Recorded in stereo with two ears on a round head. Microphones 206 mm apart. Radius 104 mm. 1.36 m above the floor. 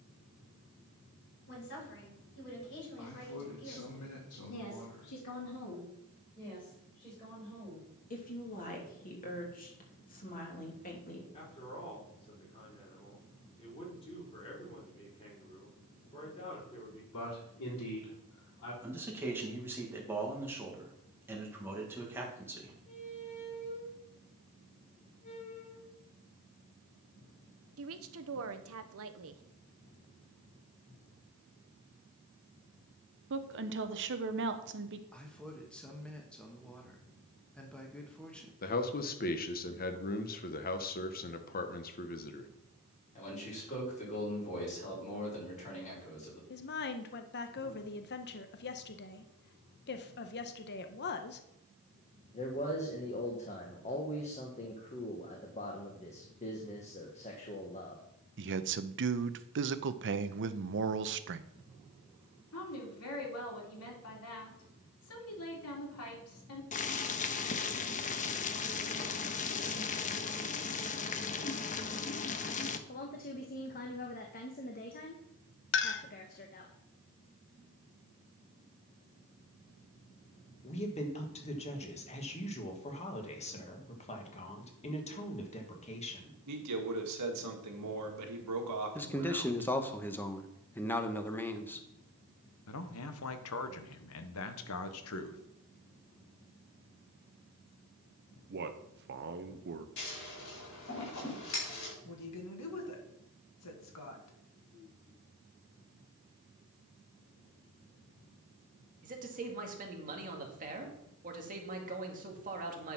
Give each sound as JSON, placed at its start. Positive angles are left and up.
{"t": 1.5, "sound": "a woman speaking", "side_deg": 55, "distance_m": 5.0}
{"t": 3.0, "sound": "a man speaking", "side_deg": 75, "distance_m": 2.5}
{"t": 4.5, "sound": "a woman speaking", "side_deg": 70, "distance_m": 3.0}
{"t": 6.3, "sound": "a woman speaking", "side_deg": 20, "distance_m": 4.5}
{"t": 8.1, "sound": "a woman speaking", "side_deg": 40, "distance_m": 3.0}
{"t": 11.3, "sound": "a man speaking", "side_deg": 25, "distance_m": 4.0}
{"t": 17.1, "sound": "a man speaking", "side_deg": 65, "distance_m": 3.5}
{"t": 18.8, "sound": "a man speaking", "side_deg": -10, "distance_m": 1.9}
{"t": 22.9, "sound": "a squeak", "side_deg": 35, "distance_m": 4.0}
{"t": 27.8, "sound": "a woman speaking", "side_deg": -65, "distance_m": 0.9}
{"t": 33.3, "sound": "a woman speaking", "side_deg": -50, "distance_m": 0.9}
{"t": 35.1, "sound": "a man speaking", "side_deg": 5, "distance_m": 1.2}
{"t": 38.6, "sound": "a man speaking", "side_deg": 40, "distance_m": 1.0}
{"t": 43.1, "sound": "a man speaking", "side_deg": 35, "distance_m": 4.5}
{"t": 46.5, "sound": "a woman speaking", "side_deg": 45, "distance_m": 0.7}
{"t": 52.3, "sound": "a man speaking", "side_deg": 30, "distance_m": 1.3}
{"t": 58.4, "sound": "a man speaking", "side_deg": -55, "distance_m": 0.7}
{"t": 62.5, "sound": "a woman speaking", "side_deg": 70, "distance_m": 3.5}
{"t": 66.7, "sound": "boiling", "side_deg": 35, "distance_m": 0.7}
{"t": 72.9, "sound": "a woman speaking", "side_deg": 40, "distance_m": 1.0}
{"t": 75.7, "sound": "a clink", "side_deg": 55, "distance_m": 0.6}
{"t": 80.6, "sound": "a woman speaking", "side_deg": 30, "distance_m": 1.7}
{"t": 86.5, "sound": "a man speaking", "side_deg": -85, "distance_m": 1.8}
{"t": 89.0, "sound": "a man speaking", "side_deg": 10, "distance_m": 0.9}
{"t": 92.7, "sound": "a man speaking", "side_deg": 65, "distance_m": 1.1}
{"t": 98.5, "sound": "a man speaking", "side_deg": -45, "distance_m": 0.7}
{"t": 100.0, "sound": "scissors", "side_deg": 60, "distance_m": 4.5}
{"t": 102.0, "sound": "a woman speaking", "side_deg": 75, "distance_m": 1.7}
{"t": 109.0, "sound": "a man speaking", "side_deg": -35, "distance_m": 1.8}